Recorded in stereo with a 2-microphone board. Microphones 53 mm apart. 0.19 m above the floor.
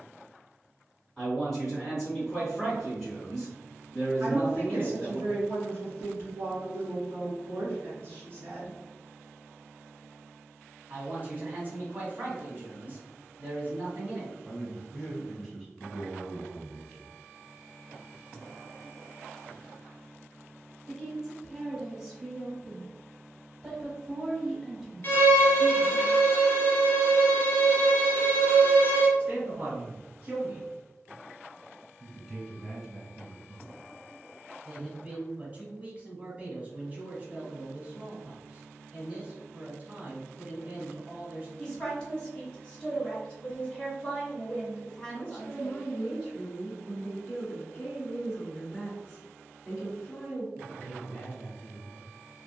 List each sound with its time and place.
1.2 s a man speaking: 10° left (ahead or behind), 1.8 m
4.2 s a woman speaking: 50° right (ahead or behind), 1.9 m
10.9 s a man speaking: 35° right (ahead or behind), 1.5 m
14.4 s a man speaking: 10° left (ahead or behind), 1.3 m
20.9 s a woman speaking: 5° right (ahead or behind), 1.0 m
25.0 s a violin: 45° left (ahead or behind), 0.6 m
29.2 s a man speaking: 25° right (ahead or behind), 1.2 m
32.0 s a man speaking: 5° left (ahead or behind), 1.3 m
34.6 s a man speaking: 25° right (ahead or behind), 1.0 m
41.6 s a woman speaking: 15° left (ahead or behind), 1.3 m
45.1 s a woman speaking: 10° left (ahead or behind), 1.8 m
50.6 s a man speaking: 30° left (ahead or behind), 1.4 m